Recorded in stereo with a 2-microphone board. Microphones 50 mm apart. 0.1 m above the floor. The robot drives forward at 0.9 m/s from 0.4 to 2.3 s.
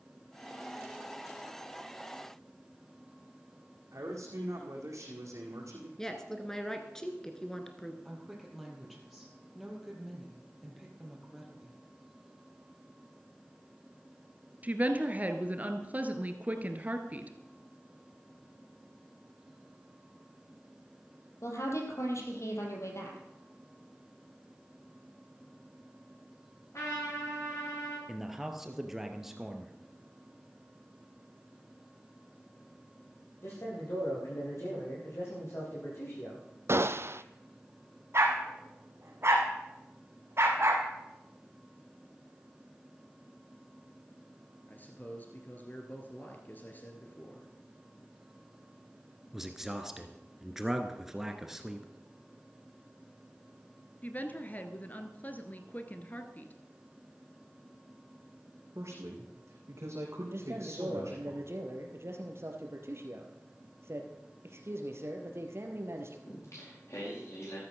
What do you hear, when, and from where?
3.9 s a man speaking: 70° right (ahead or behind), 4.5 m
6.0 s a woman speaking: 10° left (ahead or behind), 1.6 m
8.1 s a woman speaking: centre (ahead or behind), 3 m
14.6 s a woman speaking: 30° right (ahead or behind), 1.5 m
21.4 s a woman speaking: 65° left (ahead or behind), 3.5 m
26.7 s a trumpet: 60° left (ahead or behind), 8.5 m
28.1 s a man speaking: 5° right (ahead or behind), 1.7 m
33.4 s a man speaking: 55° left (ahead or behind), 8.5 m
36.7 s a gunshot: 55° right (ahead or behind), 0.6 m
38.1 s a dog barking: 50° right (ahead or behind), 3.5 m
44.7 s a man speaking: 35° left (ahead or behind), 1.8 m
49.3 s a man speaking: 5° right (ahead or behind), 1.4 m
54.0 s a woman speaking: 30° left (ahead or behind), 1.3 m
58.8 s a man speaking: 60° right (ahead or behind), 5 m
60.3 s a man speaking: 50° right (ahead or behind), 2.5 m
66.3 s singing: 60° left (ahead or behind), 8.5 m